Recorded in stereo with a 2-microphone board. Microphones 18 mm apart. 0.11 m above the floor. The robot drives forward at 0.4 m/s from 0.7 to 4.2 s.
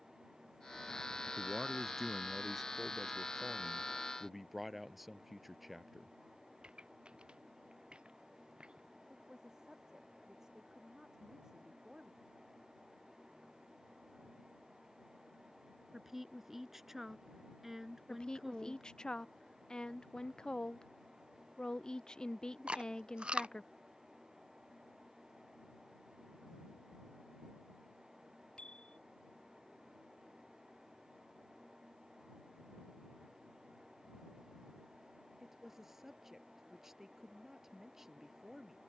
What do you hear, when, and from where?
1.3 s a man speaking: 10° right (ahead or behind); by 6.1 s 5° right (ahead or behind)
6.6 s a pop: 70° right (ahead or behind)
9.1 s a woman speaking: 30° right (ahead or behind)
15.9 s a woman speaking: 15° right (ahead or behind)
18.1 s a woman speaking: 45° left (ahead or behind)
22.7 s chewing: 75° right (ahead or behind)
28.6 s a bicycle bell: 65° left (ahead or behind)
35.4 s a woman speaking: 20° right (ahead or behind)